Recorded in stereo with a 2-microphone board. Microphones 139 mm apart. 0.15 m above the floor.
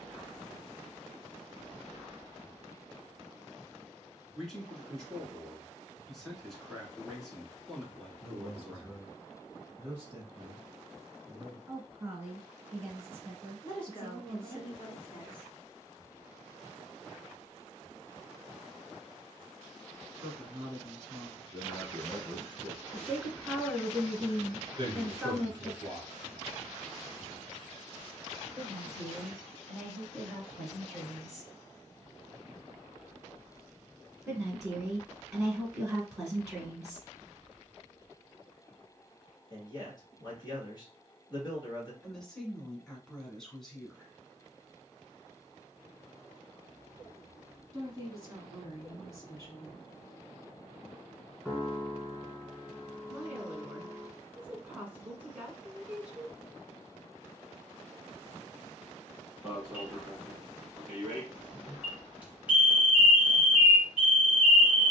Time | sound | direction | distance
4.3 | a man speaking | centre (ahead or behind) | 1.3 m
8.2 | a man speaking | 20° right (ahead or behind) | 1.2 m
11.7 | a woman speaking | 20° right (ahead or behind) | 1.0 m
13.6 | a woman speaking | 10° left (ahead or behind) | 1.6 m
20.2 | a man speaking | 30° right (ahead or behind) | 1.3 m
21.5 | a man speaking | 25° left (ahead or behind) | 1.5 m
22.9 | a woman speaking | centre (ahead or behind) | 1.4 m
24.8 | a man speaking | 35° right (ahead or behind) | 1.3 m
28.6 | a woman speaking | 25° left (ahead or behind) | 2.5 m
34.3 | a woman speaking | 5° right (ahead or behind) | 1.1 m
39.5 | a man speaking | 35° left (ahead or behind) | 1.7 m
42.0 | a woman speaking | 5° left (ahead or behind) | 1.0 m
47.7 | a woman speaking | 25° right (ahead or behind) | 1.5 m
51.5 | a piano | 5° left (ahead or behind) | 1.3 m
53.1 | a woman speaking | 15° right (ahead or behind) | 1.3 m
59.4 | an alarm | 10° right (ahead or behind) | 1.3 m